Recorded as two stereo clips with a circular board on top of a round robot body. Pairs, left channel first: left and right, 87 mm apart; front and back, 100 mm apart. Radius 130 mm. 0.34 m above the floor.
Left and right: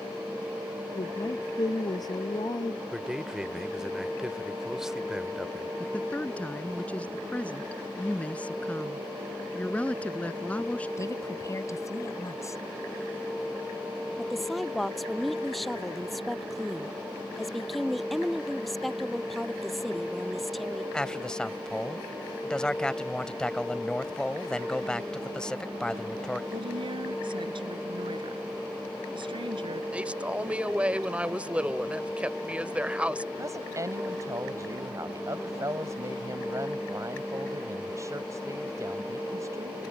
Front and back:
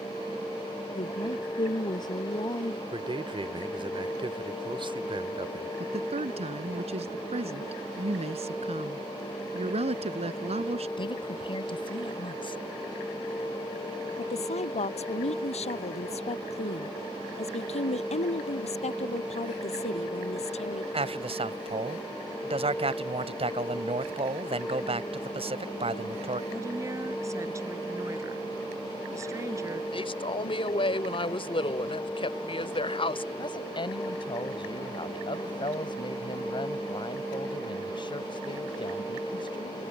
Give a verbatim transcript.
For daydreaming is an activity closely bound up in. At the third time, which is the present, you may succumb. Your relative left Lavos. They get prepared to flee at once. But the sidewalks were neatly shoveled and swept clean, as became the eminently respectable part of the city where Miss Terry... After the South Pole, does our captain want to tackle the North Pole, then go back to the Pacific by the North? Engineer said to reconnoiter. The stranger... They stole me away when I was little and have kept me as their house. Hasn't anyone told you how the other fellows made him run blindfolded in his shirt sleeve down Beacon Street?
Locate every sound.
0.9 s a woman speaking: 45° left; by 2.8 s 50° left
2.9 s a man speaking: 175° right
5.8 s a woman speaking: 165° left
11.0 s a woman speaking: 35° left
14.2 s a woman speaking: straight ahead
20.9 s a man speaking: 170° left
26.5 s a woman speaking: 120° right
29.9 s a man speaking: 15° right
33.4 s a woman speaking: 40° right